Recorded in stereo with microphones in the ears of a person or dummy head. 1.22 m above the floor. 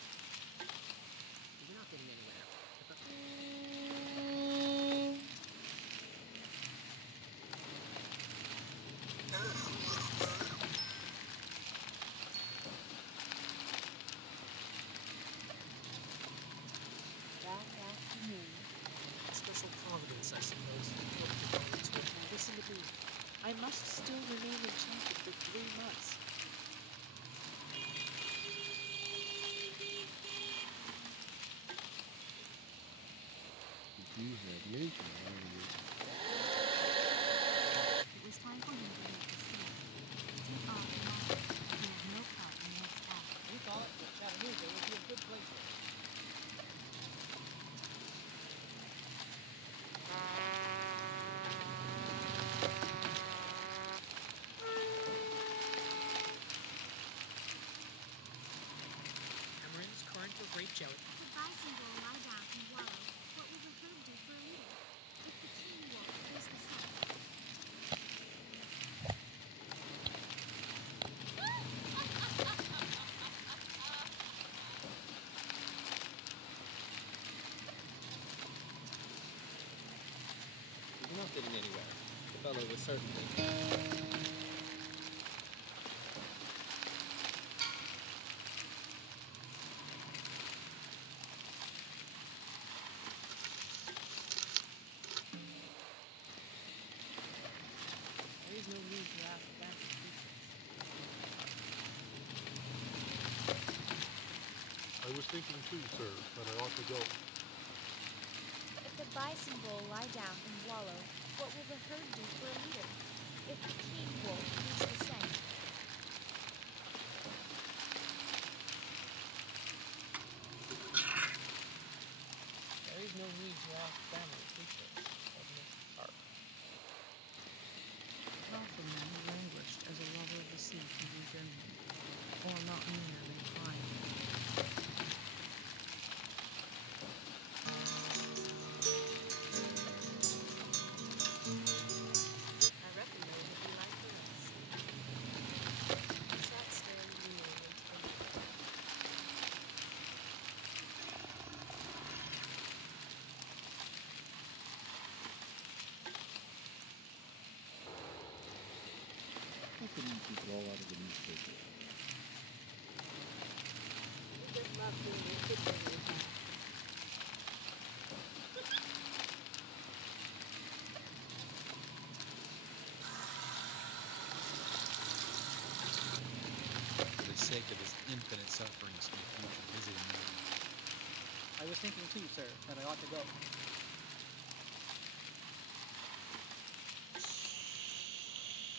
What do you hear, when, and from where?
1.6 s a man speaking: 70° right (ahead or behind)
3.0 s a violin: 50° right (ahead or behind)
9.3 s a cough: 15° right (ahead or behind)
10.8 s a bell: 5° left (ahead or behind)
12.3 s a bicycle bell: 70° right (ahead or behind)
17.4 s a woman speaking: 15° right (ahead or behind)
19.3 s a man speaking: 75° right (ahead or behind)
22.1 s a woman speaking: 50° right (ahead or behind)
27.7 s a car horn: 35° right (ahead or behind)
34.0 s a man speaking: 50° right (ahead or behind)
35.8 s a hair dryer: 25° right (ahead or behind)
38.1 s a woman speaking: 50° right (ahead or behind)
43.5 s a man speaking: 35° right (ahead or behind)
50.1 s a trumpet: 45° right (ahead or behind)
54.6 s a flute: 60° left (ahead or behind)
59.6 s a man speaking: 55° left (ahead or behind)
61.1 s a woman speaking: 80° right
67.0 s a clap: 25° right (ahead or behind)
71.4 s a giggle: 20° right (ahead or behind)
81.0 s a man speaking: 40° left (ahead or behind)
83.4 s a guitar: 35° right (ahead or behind)
87.6 s a car horn: 50° right (ahead or behind)
93.1 s crumpling: 85° right
95.3 s a snare drum: 65° right (ahead or behind)
98.4 s a woman speaking: 35° right (ahead or behind)
105.0 s a man speaking: 10° left (ahead or behind)
108.8 s a woman speaking: 5° left (ahead or behind)
120.1 s cutlery clinking: 10° right (ahead or behind)
122.8 s a woman speaking: 25° right (ahead or behind)
128.4 s a woman speaking: 70° right (ahead or behind)
137.7 s a guitar: 85° right
142.8 s a woman speaking: 70° right (ahead or behind)
148.1 s knocking: 60° right (ahead or behind)
151.0 s a whoosh: 15° right (ahead or behind)
157.9 s an explosion: 20° left (ahead or behind)
159.8 s a man speaking: 40° right (ahead or behind)
164.4 s a woman speaking: 70° right (ahead or behind)
168.6 s a giggle: 35° right (ahead or behind)
173.0 s a running tap: 60° right (ahead or behind)
177.2 s a man speaking: 35° right (ahead or behind)
181.6 s a man speaking: 15° right (ahead or behind)
187.2 s a hiss: 70° right (ahead or behind)